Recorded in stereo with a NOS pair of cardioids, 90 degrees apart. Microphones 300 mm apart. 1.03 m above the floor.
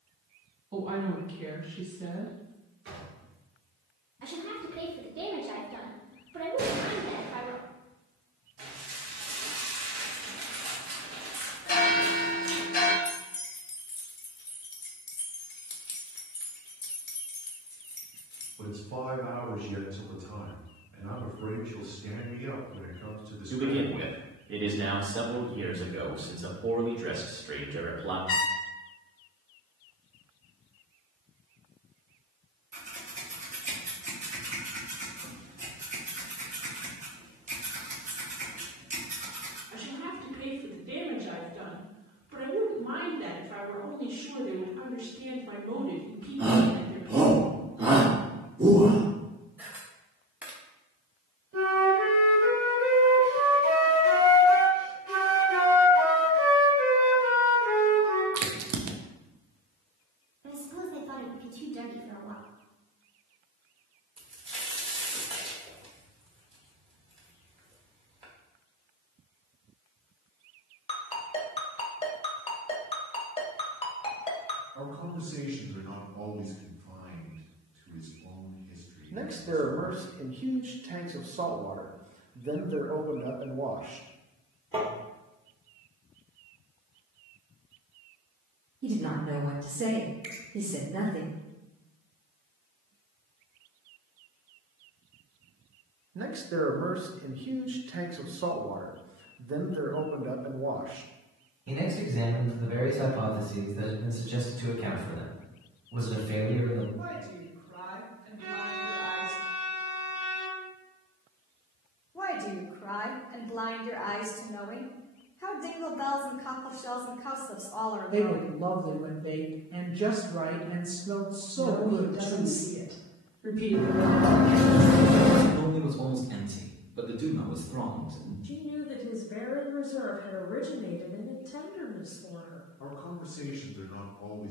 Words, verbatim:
Oh, I don't care, she said. I shall have to pay for the damage I've done, but I wouldn't mind that if I were... But it's five hours yet until the time, and I'm afraid she'll stand me up when it comes to this... To begin with, it is now several years ago since a poorly dressed stranger at Plow... I shall have to pay for the damage I've done, but I wouldn't mind that if I were only sure they would understand my motive in keeping me at their home. Our conversations are not always confined to his own history. Next, they're immersed in huge tanks of salt water. Then they're opened up and washed. He did not know what to say. He said nothing. Next, they're immersed in huge tanks of salt water. Then they're opened up and washed. He next examined the various hypotheses that had been suggested to account for them. Was it a failure in the... Why do you cry and blind your eyes? Why do you cry and blind your eyes to knowing how dingle bells and cockle shells and cowslips all are growing? They look lovely when baked and just right and smelled so no, good. Doesn't see it. Repeated the word. The building was almost empty, but the Duma was thronged. She knew that his very reserve had originated in a tenderness for her. Our conversations are not always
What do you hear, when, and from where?
0.7 s a woman speaking: 30° right, 1.9 m
2.9 s a drawer: 45° right, 1.4 m
4.2 s a woman speaking: 35° right, 1.3 m
6.6 s a gunshot: 35° right, 0.6 m
8.6 s dishes clattering: 55° right, 1.1 m
11.7 s a bell: 30° left, 0.9 m
13.1 s keys jangling: 40° left, 0.8 m
18.6 s a man speaking: 65° right, 1.6 m
23.5 s a man speaking: 45° right, 1.1 m
28.3 s a trumpet: 50° left, 0.8 m
32.7 s scissors: 25° right, 1.0 m
39.7 s a woman speaking: 35° right, 1.5 m
46.4 s a shout: 15° right, 1.5 m
49.6 s a camera shutter: 5° right, 0.8 m
51.5 s a flute: 50° right, 1.7 m
58.3 s a crack: 65° right, 0.5 m
60.4 s a woman speaking: 45° right, 1.7 m
64.2 s a crack: 20° right, 1.2 m
70.9 s a ringtone: 20° left, 0.9 m
74.8 s a man speaking: 45° right, 1.6 m
79.1 s a man speaking: 25° right, 0.7 m
84.7 s tapping: 15° right, 1.1 m
88.8 s a woman speaking: 40° right, 1.1 m
90.2 s a finger snap: 30° right, 1.7 m
96.2 s a man speaking: 50° right, 0.7 m
101.7 s a man speaking: 25° right, 1.7 m
107.0 s a woman speaking: 55° right, 1.4 m
108.4 s a violin: 55° right, 0.8 m
112.2 s a woman speaking: 10° left, 0.8 m
118.1 s a woman speaking: 20° right, 0.6 m
121.5 s a woman speaking: 35° right, 1.7 m
123.7 s a sliding door: 45° right, 1.3 m
125.5 s a man speaking: 40° right, 1.1 m
128.4 s a woman speaking: 50° left, 0.6 m
132.8 s a man speaking: 60° left, 0.8 m